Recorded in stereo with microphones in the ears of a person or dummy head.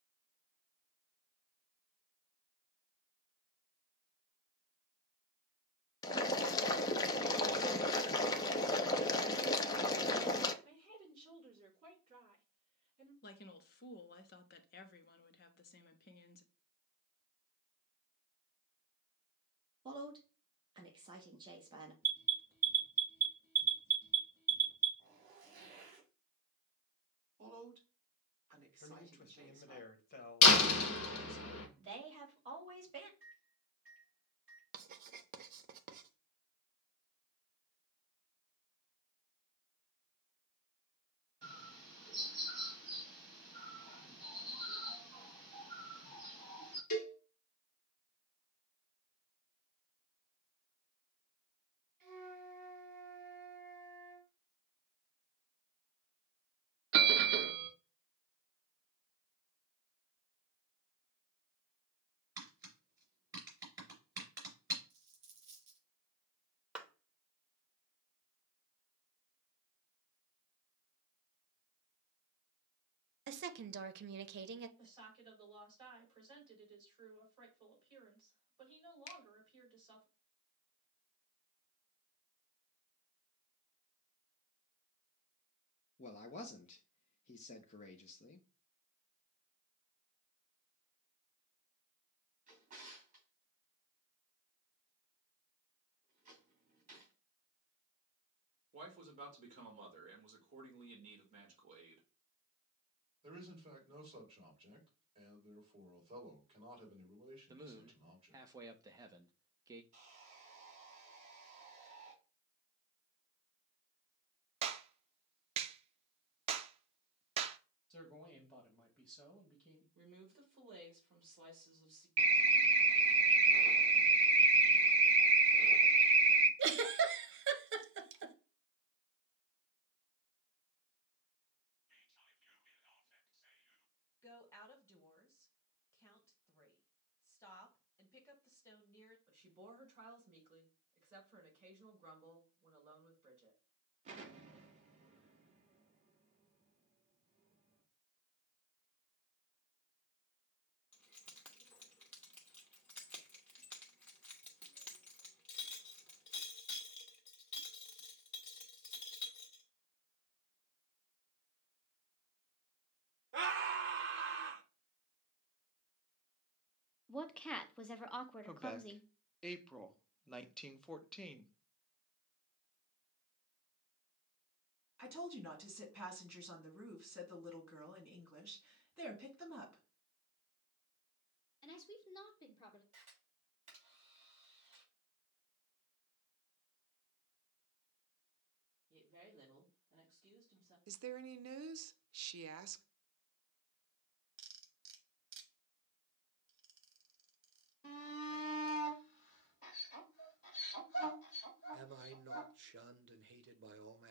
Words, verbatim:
Shoulders are quite dry. And like an old fool, I thought that everyone would have the same opinions. Followed an exciting chase by an... Followed an exciting chase by an... Fell. They have always been... A second door communicating at... The socket of the lost eye presented, it is true, a frightful appearance, but he no longer appeared to suffer. Well, I wasn't, he said courageously. Wife was about to become a mother and was accordingly in need of magical aid. There is in fact no such object, and therefore Othello cannot have any relation to such an object. The moon, halfway up to heaven, gave... Sir Gawain thought it might be so and became... Remove the fillets from slices of... Go out of doors, count three, stop, and pick up the stone near... But she bore her trials meekly, except for an occasional grumble when alone with Bridget. What cat was ever awkward or Quebec, clumsy? April nineteen fourteen. I told you not to sit passengers on the roof, said the little girl in English. There, pick them up. And as we've not been properly... He ate very little and excused himself. Is there any news? She asked. Am I not shunned and hated by all mankind?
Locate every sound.
6.0 s boiling: 20° left (ahead or behind), 0.5 m
10.6 s a woman speaking: 40° right (ahead or behind), 4 m
13.2 s a woman speaking: 45° left (ahead or behind), 0.7 m
19.9 s a woman speaking: 20° right (ahead or behind), 0.8 m
22.0 s an alarm: 10° right (ahead or behind), 1.3 m
25.0 s a zipper: 50° right (ahead or behind), 1.8 m
27.4 s a woman speaking: 40° right (ahead or behind), 3 m
28.8 s a man speaking: 50° left (ahead or behind), 1.0 m
30.4 s a door slam: 75° left (ahead or behind), 1.2 m
31.8 s a woman speaking: 30° right (ahead or behind), 2.5 m
33.2 s a microwave: 5° right (ahead or behind), 2.5 m
34.7 s writing: 45° right (ahead or behind), 0.6 m
41.4 s a bird: 35° right (ahead or behind), 3.5 m
46.9 s a cowbell: 45° left (ahead or behind), 1.4 m
52.0 s a flute: 45° right (ahead or behind), 3 m
56.9 s a bell: 55° right (ahead or behind), 0.6 m
62.4 s tapping: 20° right (ahead or behind), 3 m
64.9 s a dropped coin: 40° right (ahead or behind), 3 m
66.8 s a clap: 5° right (ahead or behind), 0.9 m
73.3 s a woman speaking: 55° right (ahead or behind), 0.7 m
74.8 s a woman speaking: 25° right (ahead or behind), 3.5 m
79.1 s a finger snap: 70° left (ahead or behind), 0.9 m
86.0 s a man speaking: 35° left (ahead or behind), 0.6 m
92.5 s a drawer: 35° right (ahead or behind), 3 m
98.7 s a man speaking: 35° right (ahead or behind), 1.6 m
103.2 s a man speaking: 30° right (ahead or behind), 3 m
107.5 s a man speaking: 15° right (ahead or behind), 0.7 m
109.9 s sawing: 40° right (ahead or behind), 2.5 m
114.6 s a clap: 35° right (ahead or behind), 0.5 m
117.9 s a man speaking: 5° left (ahead or behind), 1.5 m
120.0 s a woman speaking: 40° right (ahead or behind), 4 m
122.2 s an alarm: 35° right (ahead or behind), 0.6 m
126.6 s a giggle: 60° right (ahead or behind), 0.9 m
131.9 s whispering: 5° left (ahead or behind), 1.7 m
134.2 s a woman speaking: 15° left (ahead or behind), 1.3 m
139.3 s a woman speaking: 35° right (ahead or behind), 4 m
144.1 s an explosion: 30° right (ahead or behind), 1.0 m
150.9 s keys jangling: 10° left (ahead or behind), 1.0 m
155.5 s a clink: 65° left (ahead or behind), 1.7 m
163.3 s a scream: 60° right (ahead or behind), 0.9 m
167.1 s a woman speaking: 5° left (ahead or behind), 0.6 m
168.4 s a woman speaking: centre (ahead or behind), 0.6 m
175.0 s a woman speaking: 10° right (ahead or behind), 2.5 m
181.6 s a woman speaking: 20° left (ahead or behind), 1.3 m
182.9 s a camera shutter: 35° right (ahead or behind), 2.5 m
188.9 s a woman speaking: 40° right (ahead or behind), 2.5 m
190.9 s a woman speaking: 75° right (ahead or behind), 0.6 m
194.4 s cutlery clinking: 60° right (ahead or behind), 0.8 m
197.8 s a shout: 45° left (ahead or behind), 1.5 m
201.7 s a man speaking: 55° right (ahead or behind), 0.8 m